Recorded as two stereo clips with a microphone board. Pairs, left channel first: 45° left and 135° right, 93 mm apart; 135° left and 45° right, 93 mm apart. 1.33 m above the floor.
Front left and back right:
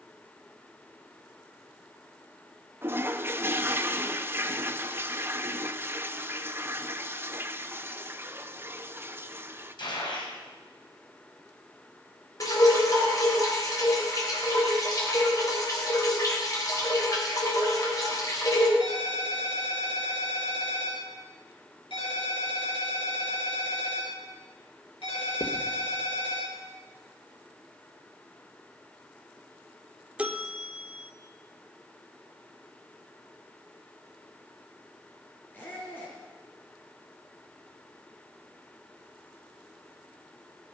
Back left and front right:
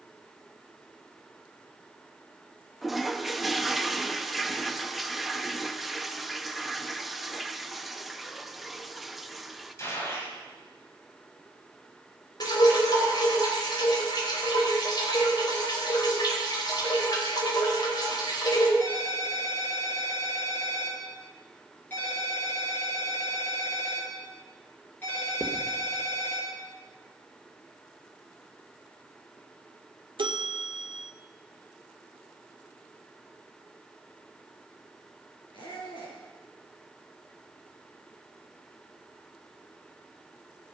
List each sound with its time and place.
2.8 s a toilet flushing: 130° right, 0.6 m
9.8 s a gunshot: 75° left, 4 m
12.4 s dripping: 95° left, 3.5 m
18.8 s a ringtone: 65° left, 8.5 m
25.4 s writing: 25° left, 1.9 m
30.2 s a bell: 60° right, 1.1 m
35.5 s a squeak: 115° left, 4.5 m